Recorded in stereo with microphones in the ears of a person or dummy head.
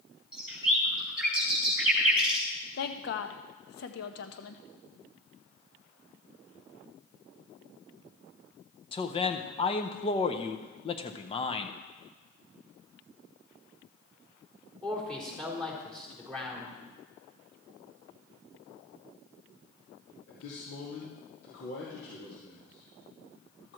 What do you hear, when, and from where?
0.3 s a bird: 10° right (ahead or behind), 4 m
2.8 s a woman speaking: 60° left (ahead or behind), 1.1 m
8.9 s a man speaking: 30° left (ahead or behind), 0.8 m
14.8 s a man speaking: 5° left (ahead or behind), 3.5 m
20.3 s a man speaking: 70° left (ahead or behind), 2 m